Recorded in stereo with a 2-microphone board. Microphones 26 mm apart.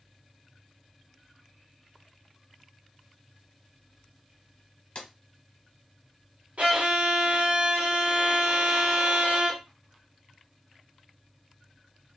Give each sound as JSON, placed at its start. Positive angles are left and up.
{"t": 5.0, "sound": "a drawer", "side_deg": 55, "distance_m": 0.9}
{"t": 6.6, "sound": "a violin", "side_deg": -65, "distance_m": 0.9}